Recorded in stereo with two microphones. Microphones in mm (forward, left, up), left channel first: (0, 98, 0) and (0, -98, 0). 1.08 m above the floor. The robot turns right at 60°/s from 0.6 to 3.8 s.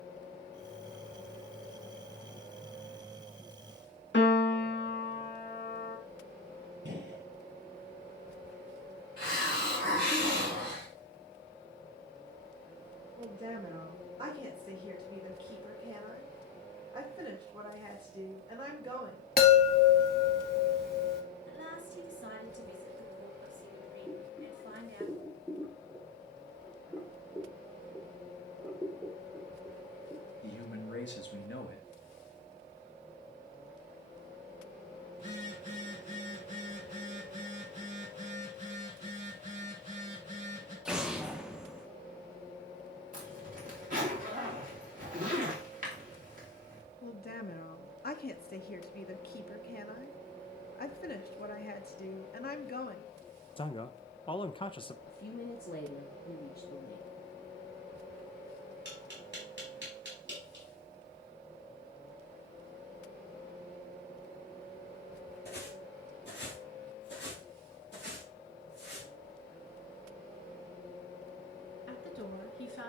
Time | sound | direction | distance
4.1 | a piano | 65° left (ahead or behind) | 1.2 m
6.8 | a gunshot | 70° right (ahead or behind) | 6 m
9.2 | a hiss | 50° right (ahead or behind) | 6 m
13.2 | a woman speaking | 25° right (ahead or behind) | 3 m
19.4 | a chime | 50° left (ahead or behind) | 1.4 m
21.5 | a woman speaking | 65° right (ahead or behind) | 2 m
24.1 | boiling | 5° right (ahead or behind) | 2.5 m
30.4 | a man speaking | 70° left (ahead or behind) | 1.0 m
35.1 | a phone buzzing | 40° right (ahead or behind) | 4.5 m
40.9 | an explosion | 5° right (ahead or behind) | 1.0 m
43.1 | a zipper | 45° right (ahead or behind) | 3.5 m
47.0 | a woman speaking | 50° left (ahead or behind) | 0.8 m
53.6 | a man speaking | 25° left (ahead or behind) | 0.6 m
55.1 | a woman speaking | 55° left (ahead or behind) | 0.9 m
58.9 | tapping | 65° right (ahead or behind) | 4.5 m
65.5 | footsteps | 55° left (ahead or behind) | 2.0 m
71.9 | a woman speaking | 75° left (ahead or behind) | 1.8 m